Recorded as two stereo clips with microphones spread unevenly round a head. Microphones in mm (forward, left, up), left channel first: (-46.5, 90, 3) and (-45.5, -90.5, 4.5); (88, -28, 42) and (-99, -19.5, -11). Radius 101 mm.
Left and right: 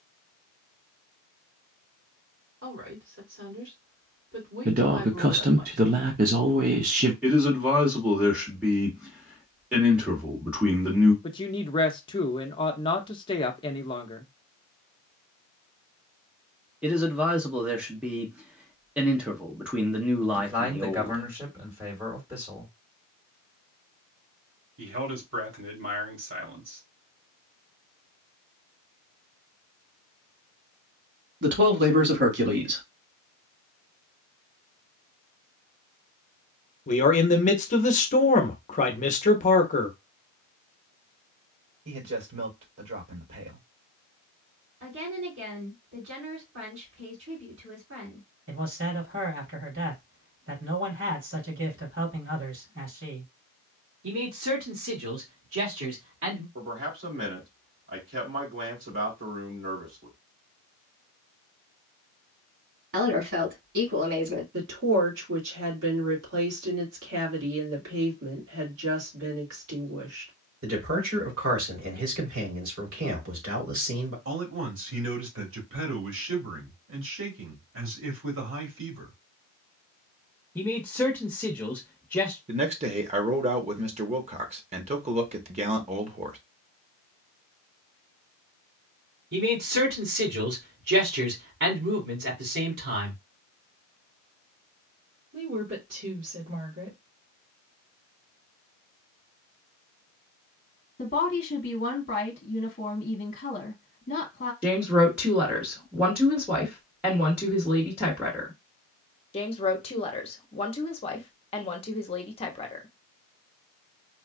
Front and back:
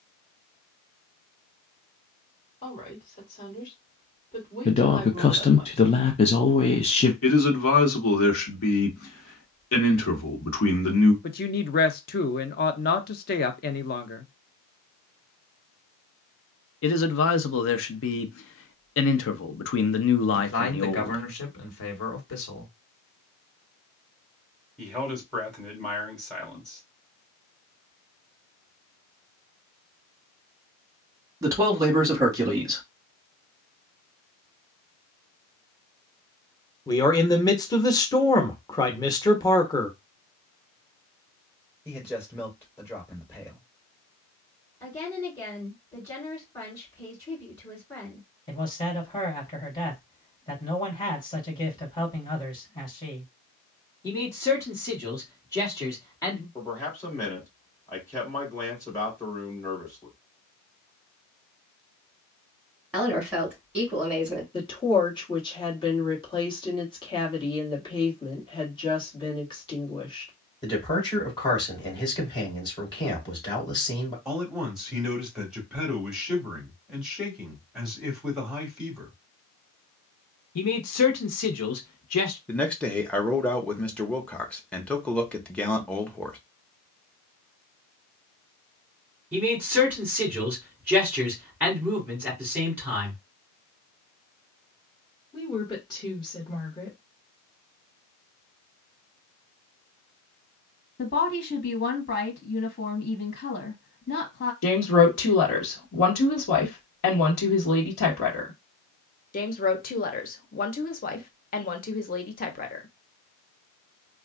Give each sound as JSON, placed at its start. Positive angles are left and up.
{"t": 2.6, "sound": "a woman speaking", "azimuth_deg": -70, "distance_m": 2.5}
{"t": 4.7, "sound": "a man speaking", "azimuth_deg": -70, "distance_m": 0.8}
{"t": 7.2, "sound": "a man speaking", "azimuth_deg": -5, "distance_m": 1.3}
{"t": 11.2, "sound": "a woman speaking", "azimuth_deg": 35, "distance_m": 0.6}
{"t": 16.8, "sound": "a man speaking", "azimuth_deg": -5, "distance_m": 0.7}
{"t": 20.3, "sound": "a man speaking", "azimuth_deg": -15, "distance_m": 1.6}
{"t": 24.8, "sound": "a man speaking", "azimuth_deg": -95, "distance_m": 2.5}
{"t": 31.4, "sound": "a man speaking", "azimuth_deg": -115, "distance_m": 1.7}
{"t": 36.9, "sound": "a man speaking", "azimuth_deg": 80, "distance_m": 0.7}
{"t": 41.9, "sound": "a man speaking", "azimuth_deg": -85, "distance_m": 3.0}
{"t": 44.8, "sound": "a woman speaking", "azimuth_deg": -75, "distance_m": 3.0}
{"t": 48.5, "sound": "a man speaking", "azimuth_deg": -75, "distance_m": 2.5}
{"t": 54.0, "sound": "a man speaking", "azimuth_deg": -80, "distance_m": 2.0}
{"t": 56.5, "sound": "a man speaking", "azimuth_deg": -85, "distance_m": 2.5}
{"t": 62.9, "sound": "a woman speaking", "azimuth_deg": -105, "distance_m": 3.0}
{"t": 64.5, "sound": "a woman speaking", "azimuth_deg": -70, "distance_m": 1.8}
{"t": 70.6, "sound": "a man speaking", "azimuth_deg": -75, "distance_m": 2.5}
{"t": 74.2, "sound": "a man speaking", "azimuth_deg": -95, "distance_m": 2.0}
{"t": 80.5, "sound": "a man speaking", "azimuth_deg": 10, "distance_m": 1.0}
{"t": 82.5, "sound": "a man speaking", "azimuth_deg": -105, "distance_m": 0.9}
{"t": 89.3, "sound": "a man speaking", "azimuth_deg": -105, "distance_m": 3.0}
{"t": 95.3, "sound": "a woman speaking", "azimuth_deg": -75, "distance_m": 1.7}
{"t": 101.0, "sound": "a woman speaking", "azimuth_deg": 40, "distance_m": 1.0}
{"t": 104.6, "sound": "a woman speaking", "azimuth_deg": -5, "distance_m": 1.2}
{"t": 109.3, "sound": "a woman speaking", "azimuth_deg": 45, "distance_m": 0.8}